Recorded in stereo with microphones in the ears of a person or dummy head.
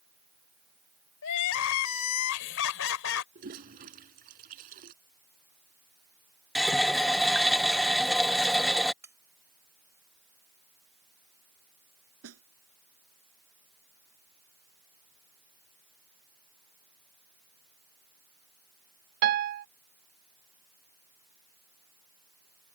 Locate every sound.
1.2 s crying: 75° left (ahead or behind)
3.4 s a toilet flushing: 50° right (ahead or behind)
6.5 s a running tap: 5° left (ahead or behind)
9.0 s cutlery clinking: 15° right (ahead or behind)
12.2 s a snare drum: 75° right (ahead or behind)
19.2 s a piano: 50° right (ahead or behind)